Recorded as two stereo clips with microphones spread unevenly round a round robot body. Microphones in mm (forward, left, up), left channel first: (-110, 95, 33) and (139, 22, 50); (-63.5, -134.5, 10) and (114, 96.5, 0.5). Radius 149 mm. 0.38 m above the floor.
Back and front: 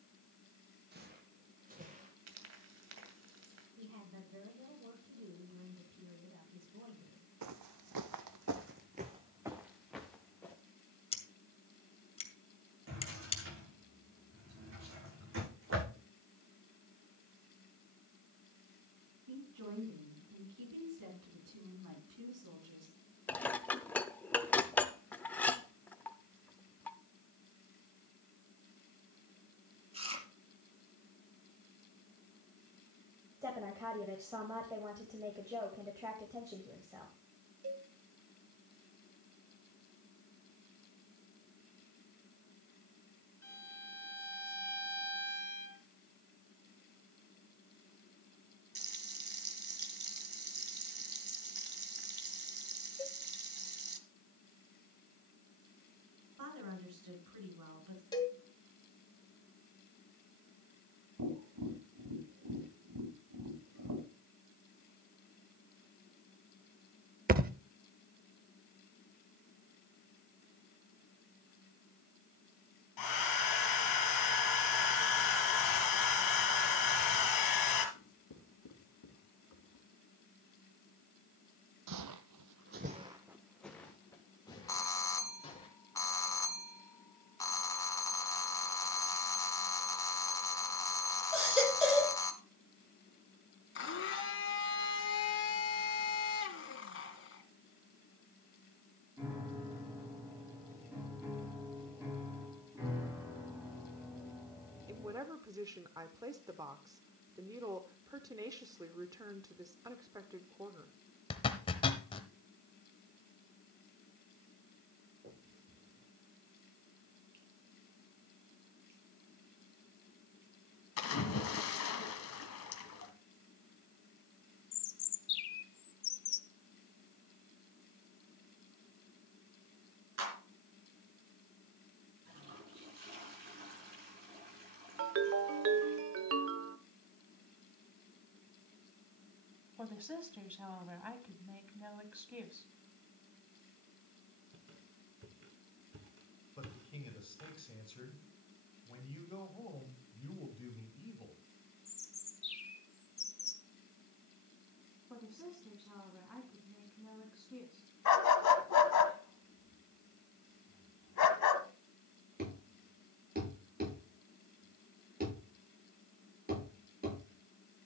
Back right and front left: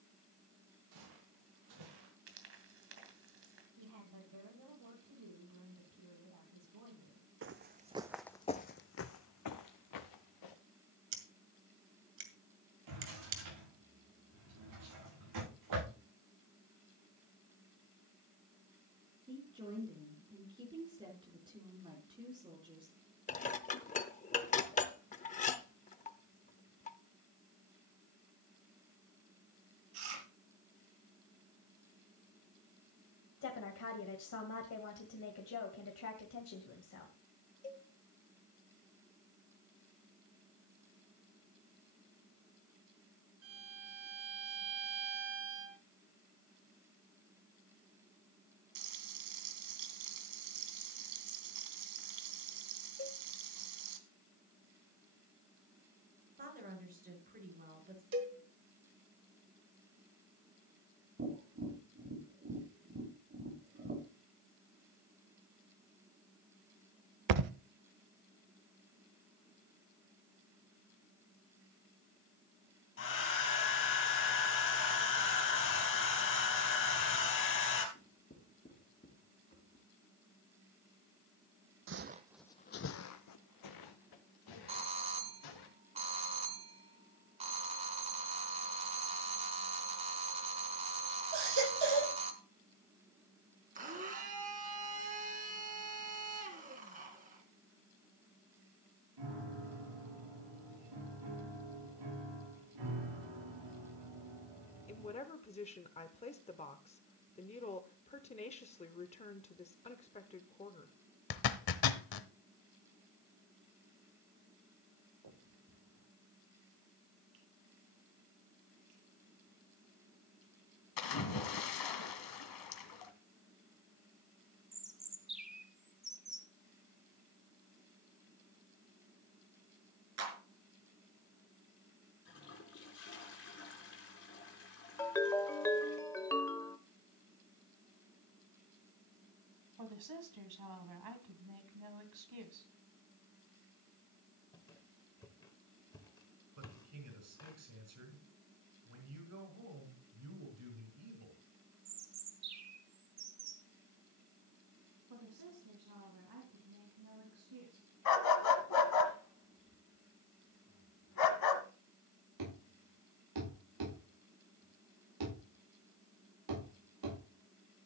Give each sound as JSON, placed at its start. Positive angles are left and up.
{"t": 0.9, "sound": "footsteps", "azimuth_deg": 35, "distance_m": 4.0}
{"t": 2.3, "sound": "frying", "azimuth_deg": 10, "distance_m": 2.5}
{"t": 3.8, "sound": "a woman speaking", "azimuth_deg": 30, "distance_m": 9.5}
{"t": 7.4, "sound": "footsteps", "azimuth_deg": 0, "distance_m": 1.0}
{"t": 11.1, "sound": "scissors", "azimuth_deg": 100, "distance_m": 2.5}
{"t": 12.9, "sound": "a drawer", "azimuth_deg": 25, "distance_m": 9.0}
{"t": 19.3, "sound": "a woman speaking", "azimuth_deg": -20, "distance_m": 5.0}
{"t": 23.3, "sound": "dishes clattering", "azimuth_deg": -135, "distance_m": 0.7}
{"t": 29.9, "sound": "chewing", "azimuth_deg": 55, "distance_m": 5.0}
{"t": 33.4, "sound": "a woman speaking", "azimuth_deg": -95, "distance_m": 2.0}
{"t": 37.6, "sound": "a cowbell", "azimuth_deg": -60, "distance_m": 1.4}
{"t": 43.4, "sound": "a violin", "azimuth_deg": 80, "distance_m": 3.5}
{"t": 48.8, "sound": "frying", "azimuth_deg": 40, "distance_m": 1.9}
{"t": 53.0, "sound": "a cowbell", "azimuth_deg": -130, "distance_m": 0.9}
{"t": 56.4, "sound": "a woman speaking", "azimuth_deg": -10, "distance_m": 7.0}
{"t": 58.1, "sound": "a cowbell", "azimuth_deg": 90, "distance_m": 2.5}
{"t": 61.2, "sound": "tapping", "azimuth_deg": -5, "distance_m": 3.5}
{"t": 67.3, "sound": "a thud", "azimuth_deg": 45, "distance_m": 0.7}
{"t": 73.0, "sound": "a hair dryer", "azimuth_deg": 180, "distance_m": 3.5}
{"t": 78.0, "sound": "writing", "azimuth_deg": 165, "distance_m": 2.5}
{"t": 81.9, "sound": "footsteps", "azimuth_deg": 5, "distance_m": 0.9}
{"t": 84.7, "sound": "a doorbell", "azimuth_deg": 100, "distance_m": 1.3}
{"t": 91.3, "sound": "a baby crying", "azimuth_deg": 70, "distance_m": 9.0}
{"t": 93.8, "sound": "a blender", "azimuth_deg": 120, "distance_m": 2.5}
{"t": 99.2, "sound": "a piano", "azimuth_deg": 65, "distance_m": 10.0}
{"t": 104.9, "sound": "a woman speaking", "azimuth_deg": -85, "distance_m": 0.9}
{"t": 111.3, "sound": "a zipper", "azimuth_deg": -125, "distance_m": 0.9}
{"t": 115.2, "sound": "a finger snap", "azimuth_deg": 40, "distance_m": 7.5}
{"t": 121.0, "sound": "a splash", "azimuth_deg": -155, "distance_m": 1.8}
{"t": 124.7, "sound": "a bird", "azimuth_deg": 140, "distance_m": 0.7}
{"t": 130.2, "sound": "a clap", "azimuth_deg": 10, "distance_m": 4.5}
{"t": 132.2, "sound": "a toilet flushing", "azimuth_deg": -75, "distance_m": 5.0}
{"t": 135.0, "sound": "a ringtone", "azimuth_deg": -45, "distance_m": 0.6}
{"t": 139.8, "sound": "a woman speaking", "azimuth_deg": 70, "distance_m": 3.0}
{"t": 144.5, "sound": "a squeak", "azimuth_deg": -50, "distance_m": 1.2}
{"t": 146.6, "sound": "a man speaking", "azimuth_deg": 95, "distance_m": 4.5}
{"t": 151.8, "sound": "a bird", "azimuth_deg": 95, "distance_m": 2.5}
{"t": 155.1, "sound": "a woman speaking", "azimuth_deg": 70, "distance_m": 3.5}
{"t": 158.1, "sound": "a dog barking", "azimuth_deg": -165, "distance_m": 1.3}
{"t": 162.4, "sound": "a thud", "azimuth_deg": 40, "distance_m": 8.0}